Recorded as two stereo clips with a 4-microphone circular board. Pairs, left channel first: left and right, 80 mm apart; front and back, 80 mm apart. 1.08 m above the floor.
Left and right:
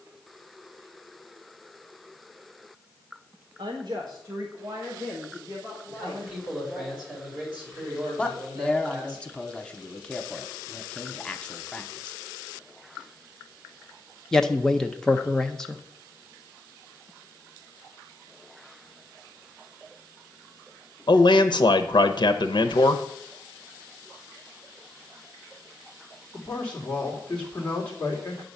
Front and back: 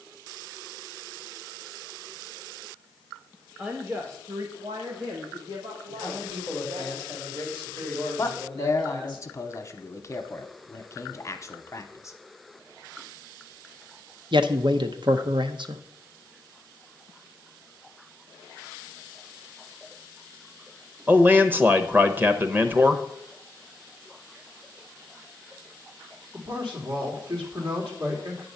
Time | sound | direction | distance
3.6 | a woman speaking | 105° right | 1.1 m
5.9 | a man speaking | 160° right | 5 m
8.2 | a man speaking | 20° left | 0.9 m
14.3 | a man speaking | 175° left | 0.7 m
21.1 | a man speaking | 115° left | 0.8 m
26.3 | a man speaking | 170° left | 3 m